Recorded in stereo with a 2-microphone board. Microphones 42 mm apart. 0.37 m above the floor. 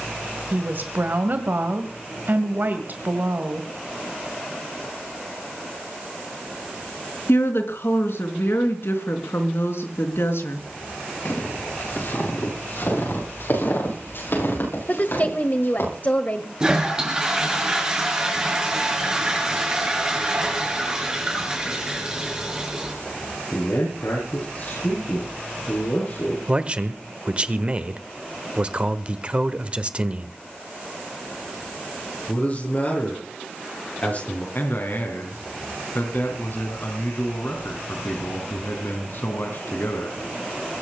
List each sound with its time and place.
0.5 s a woman speaking: 50° right (ahead or behind), 1.9 m
7.3 s a woman speaking: 75° left (ahead or behind), 3.5 m
11.2 s footsteps: 45° left (ahead or behind), 9.5 m; by 15.9 s 65° left (ahead or behind), 11 m
14.9 s a woman speaking: 50° left (ahead or behind), 1.4 m
16.6 s a toilet flushing: 20° right (ahead or behind), 5 m
23.5 s a man speaking: 55° left (ahead or behind), 7.5 m
26.5 s a man speaking: 25° right (ahead or behind), 1.3 m
32.3 s a man speaking: 40° left (ahead or behind), 7 m
34.5 s a man speaking: 60° left (ahead or behind), 3.5 m